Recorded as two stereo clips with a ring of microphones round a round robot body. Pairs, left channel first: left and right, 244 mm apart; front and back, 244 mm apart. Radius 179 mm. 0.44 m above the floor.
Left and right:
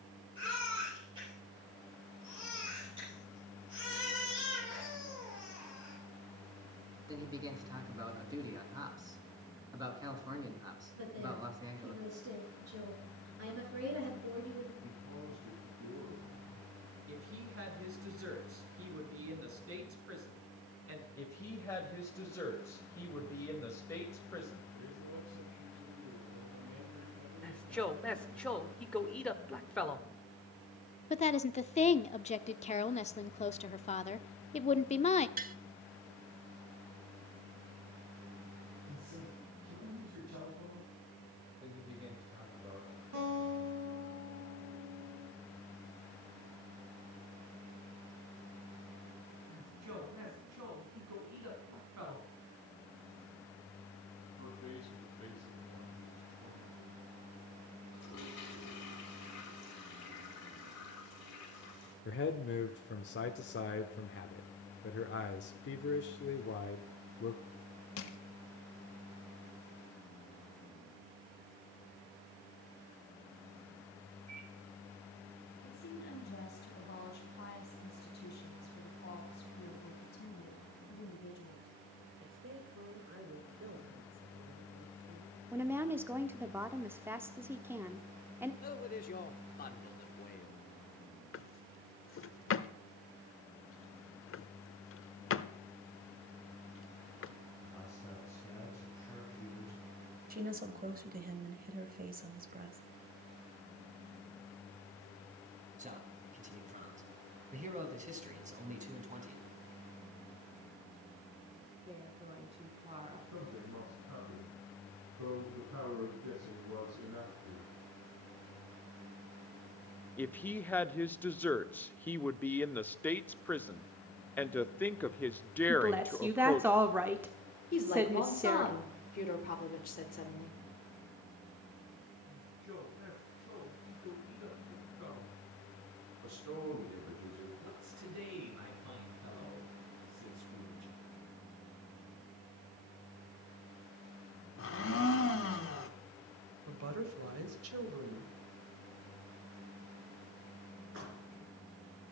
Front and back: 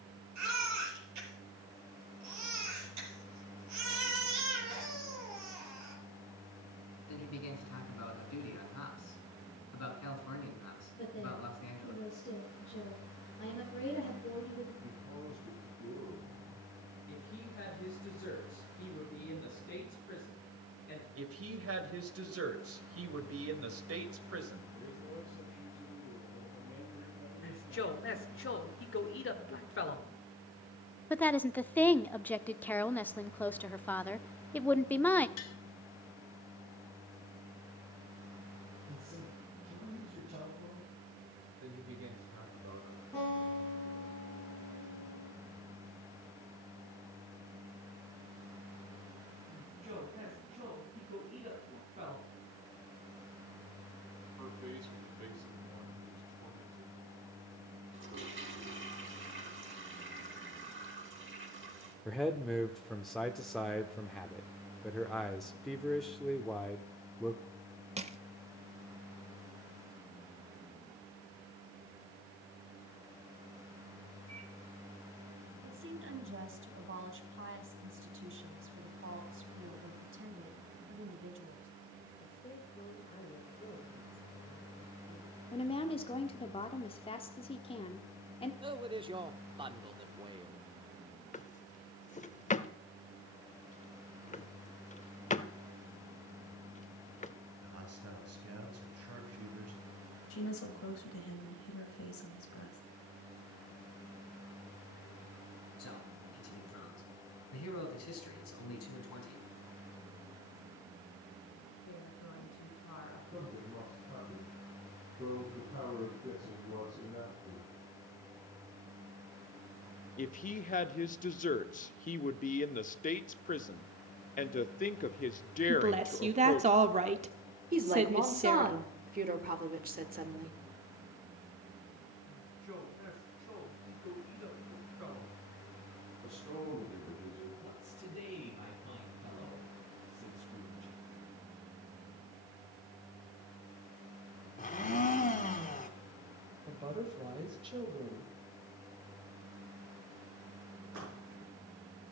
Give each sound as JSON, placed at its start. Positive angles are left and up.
{"t": 0.3, "sound": "a baby crying", "azimuth_deg": -165, "distance_m": 5.5}
{"t": 7.1, "sound": "a man speaking", "azimuth_deg": -15, "distance_m": 5.0}
{"t": 10.9, "sound": "a woman speaking", "azimuth_deg": -75, "distance_m": 9.0}
{"t": 14.8, "sound": "a man speaking", "azimuth_deg": -135, "distance_m": 4.0}
{"t": 17.1, "sound": "a woman speaking", "azimuth_deg": -65, "distance_m": 5.0}
{"t": 21.1, "sound": "a woman speaking", "azimuth_deg": 170, "distance_m": 2.5}
{"t": 24.7, "sound": "a man speaking", "azimuth_deg": -115, "distance_m": 8.5}
{"t": 27.4, "sound": "a man speaking", "azimuth_deg": 5, "distance_m": 2.0}
{"t": 31.1, "sound": "a woman speaking", "azimuth_deg": 75, "distance_m": 0.7}
{"t": 35.4, "sound": "tapping", "azimuth_deg": -30, "distance_m": 0.8}
{"t": 38.9, "sound": "a man speaking", "azimuth_deg": -115, "distance_m": 4.5}
{"t": 41.6, "sound": "a man speaking", "azimuth_deg": -160, "distance_m": 2.5}
{"t": 43.1, "sound": "a guitar", "azimuth_deg": -80, "distance_m": 7.5}
{"t": 49.5, "sound": "a man speaking", "azimuth_deg": -110, "distance_m": 4.0}
{"t": 54.4, "sound": "a man speaking", "azimuth_deg": -160, "distance_m": 4.0}
{"t": 57.9, "sound": "a toilet flushing", "azimuth_deg": 145, "distance_m": 5.0}
{"t": 62.0, "sound": "a man speaking", "azimuth_deg": 90, "distance_m": 1.2}
{"t": 68.0, "sound": "crushing", "azimuth_deg": 115, "distance_m": 1.2}
{"t": 74.3, "sound": "a microwave", "azimuth_deg": -105, "distance_m": 4.5}
{"t": 75.6, "sound": "a woman speaking", "azimuth_deg": 150, "distance_m": 3.5}
{"t": 82.2, "sound": "a woman speaking", "azimuth_deg": -70, "distance_m": 2.0}
{"t": 85.5, "sound": "a woman speaking", "azimuth_deg": -25, "distance_m": 1.3}
{"t": 88.6, "sound": "a man speaking", "azimuth_deg": 120, "distance_m": 0.9}
{"t": 91.3, "sound": "a drawer", "azimuth_deg": 60, "distance_m": 1.0}
{"t": 97.6, "sound": "a man speaking", "azimuth_deg": 170, "distance_m": 4.0}
{"t": 100.3, "sound": "a woman speaking", "azimuth_deg": -40, "distance_m": 2.5}
{"t": 105.8, "sound": "a man speaking", "azimuth_deg": -30, "distance_m": 4.5}
{"t": 111.9, "sound": "a woman speaking", "azimuth_deg": -25, "distance_m": 5.0}
{"t": 113.3, "sound": "a man speaking", "azimuth_deg": -105, "distance_m": 5.5}
{"t": 120.2, "sound": "a woman speaking", "azimuth_deg": 15, "distance_m": 0.9}
{"t": 125.7, "sound": "a woman speaking", "azimuth_deg": -165, "distance_m": 0.8}
{"t": 127.7, "sound": "a woman speaking", "azimuth_deg": 135, "distance_m": 1.8}
{"t": 132.3, "sound": "a man speaking", "azimuth_deg": -145, "distance_m": 5.0}
{"t": 136.2, "sound": "a man speaking", "azimuth_deg": -90, "distance_m": 8.0}
{"t": 137.6, "sound": "a man speaking", "azimuth_deg": -110, "distance_m": 6.5}
{"t": 144.6, "sound": "a blender", "azimuth_deg": 60, "distance_m": 2.0}
{"t": 146.7, "sound": "a woman speaking", "azimuth_deg": -110, "distance_m": 2.0}
{"t": 150.8, "sound": "a splash", "azimuth_deg": -145, "distance_m": 7.0}